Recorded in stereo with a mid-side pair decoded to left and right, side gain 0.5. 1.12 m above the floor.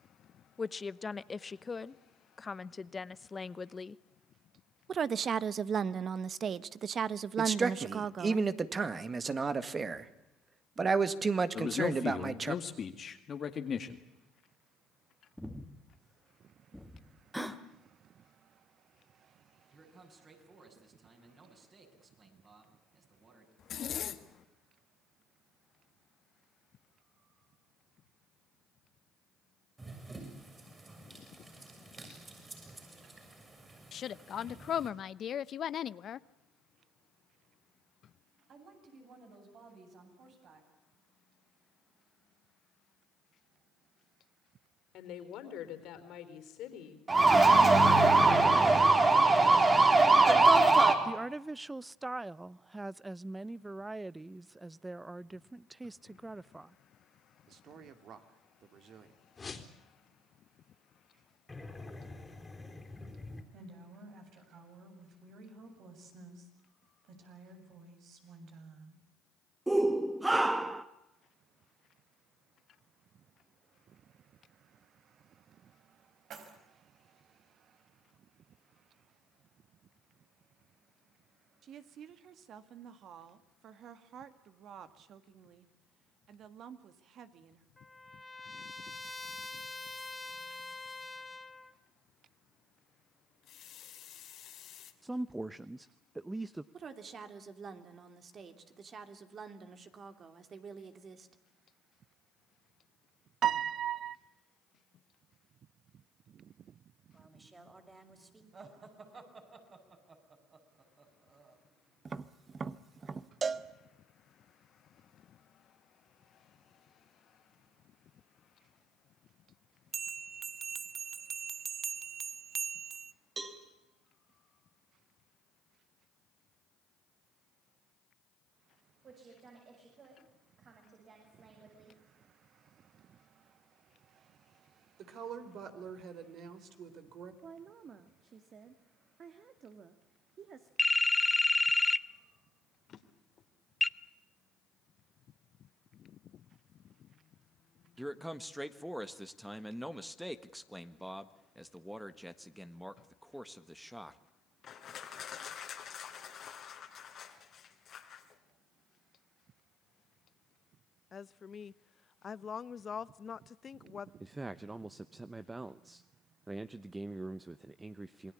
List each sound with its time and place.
0.6 s a woman speaking: 25° left, 1.0 m
4.9 s a woman speaking: 50° right, 0.9 m
7.4 s a man speaking: 35° right, 1.8 m
11.6 s a man speaking: 40° left, 2 m
15.4 s breathing: 5° right, 2 m
17.3 s a gasp: 10° right, 1.9 m
19.7 s a man speaking: 40° right, 8 m
23.6 s a zipper: 55° left, 1.9 m
29.8 s running footsteps: 25° right, 7 m
33.9 s a woman speaking: 50° left, 0.6 m
38.5 s a woman speaking: 60° right, 9 m
44.9 s a woman speaking: 70° left, 4.5 m
47.1 s a siren: 30° right, 4 m
51.0 s a woman speaking: 20° right, 0.6 m
57.5 s a man speaking: 60° right, 2.5 m
59.4 s a whoosh: 25° left, 3.5 m
61.5 s breathing: 15° left, 4 m
63.5 s a woman speaking: 65° right, 8 m
69.7 s a shout: 15° right, 1.2 m
76.3 s keys jangling: 60° right, 4.5 m
81.6 s a woman speaking: 60° right, 2 m
87.8 s a trumpet: 10° left, 2.5 m
93.4 s a running tap: 60° left, 3 m
95.0 s a man speaking: 15° right, 0.8 m
96.7 s a woman speaking: 45° right, 3 m
103.4 s a piano: 60° right, 0.8 m
107.1 s a woman speaking: 20° right, 6 m
108.5 s laughter: 40° right, 7 m
112.0 s tapping: 35° right, 1.1 m
113.4 s a cowbell: 40° right, 1.4 m
119.9 s a bell: 50° right, 0.8 m
123.4 s a cowbell: 30° right, 4 m
129.0 s a woman speaking: 50° right, 7.5 m
135.0 s a woman speaking: 65° right, 4 m
137.4 s a woman speaking: 50° right, 1.9 m
140.8 s a phone ringing: 10° left, 0.8 m
142.9 s a drawer: 50° left, 2.5 m
148.0 s a man speaking: 5° right, 1.5 m
154.6 s crushing: 50° left, 3 m
161.1 s a woman speaking: 35° left, 0.9 m
164.2 s a man speaking: 20° right, 0.8 m